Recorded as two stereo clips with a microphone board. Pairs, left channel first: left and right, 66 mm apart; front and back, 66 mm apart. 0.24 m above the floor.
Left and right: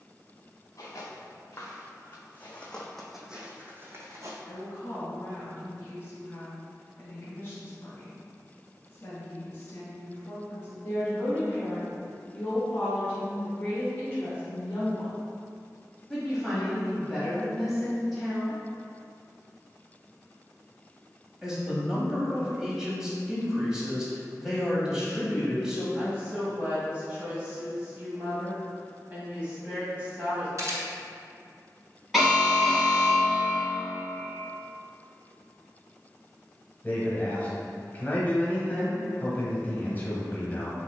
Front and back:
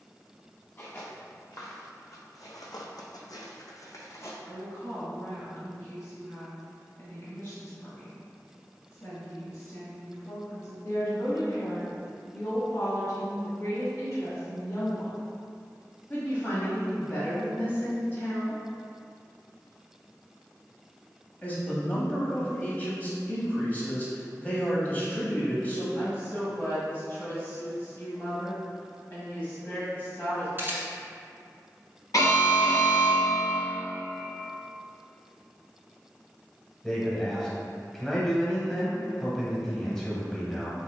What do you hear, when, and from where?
0.8 s footsteps: 55° left, 1.8 m; by 4.3 s 50° right, 1.1 m
4.4 s a woman speaking: 45° left, 1.9 m
10.8 s a woman speaking: 30° left, 1.7 m
16.1 s a woman speaking: 5° right, 1.1 m
21.4 s a man speaking: 20° right, 1.1 m
25.9 s a woman speaking: 35° right, 1.7 m
30.6 s a camera shutter: 120° right, 0.9 m
32.1 s an alarm: straight ahead, 1.6 m
36.8 s a man speaking: 75° left, 1.2 m